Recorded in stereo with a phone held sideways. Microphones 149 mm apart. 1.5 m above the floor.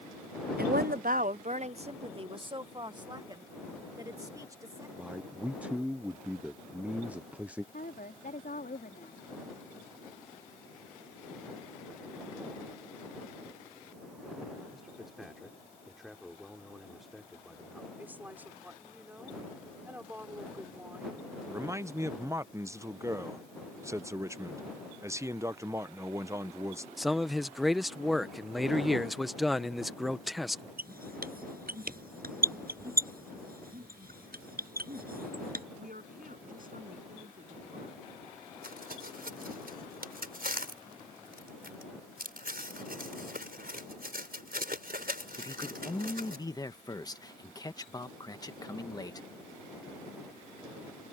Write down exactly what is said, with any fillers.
And when the bow of burning sympathy was so far slackened that its speech descended. Why, we too would be the means of placing... However, that is all over now. Mister Fitzpatrick, a trapper well known and respected by the public. A slice of mutton, you know, and a bottle of good wine. Reminds me of Martin's little girl, said Sir Richmond, as he and Doctor Martineau went on towards... Some of his greatest work in later years was done in this grotesque... If you could only be there first and catch Bob Cratchit coming late...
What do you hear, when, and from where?
0.6 s a woman speaking: 85° right; by 4.9 s 20° right (ahead or behind)
5.0 s a man speaking: 10° right (ahead or behind)
7.7 s a woman speaking: 85° left
14.7 s a man speaking: centre (ahead or behind)
18.0 s a woman speaking: 10° right (ahead or behind)
21.5 s a man speaking: 20° right (ahead or behind)
27.0 s a man speaking: centre (ahead or behind)
30.8 s a squeak: 80° right
35.8 s a woman speaking: 70° right (ahead or behind)
38.6 s crumpling: 85° right
45.4 s a man speaking: 25° left (ahead or behind)